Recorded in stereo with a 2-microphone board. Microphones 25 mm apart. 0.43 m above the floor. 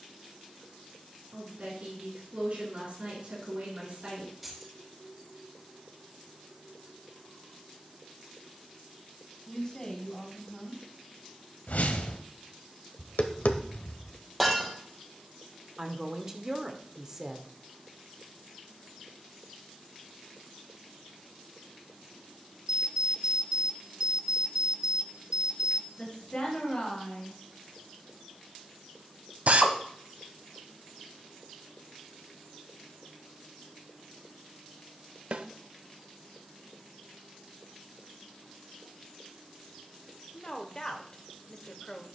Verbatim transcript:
Oh, Becky, the explosion last night took away my sight. You say you often come? I'm going to Europe, he said. The samurai. No doubt, Mister Crow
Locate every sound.
1.3 s a woman speaking: 60° right (ahead or behind), 5.5 m; by 4.3 s 40° right (ahead or behind), 5.5 m
4.4 s keys jangling: 10° right (ahead or behind), 4 m
9.5 s a woman speaking: 25° left (ahead or behind), 3 m
11.7 s a whoosh: 75° left (ahead or behind), 1.1 m
13.0 s tapping: 65° left (ahead or behind), 1.0 m
14.4 s breaking glass: 10° right (ahead or behind), 3 m
15.8 s a woman speaking: 25° right (ahead or behind), 1.1 m
22.7 s an alarm clock: 30° right (ahead or behind), 0.9 m
26.0 s a woman speaking: 30° left (ahead or behind), 5.5 m
29.5 s a drill: 65° right (ahead or behind), 1.1 m
35.3 s a snare drum: 55° right (ahead or behind), 0.7 m
40.3 s a woman speaking: 20° left (ahead or behind), 1.3 m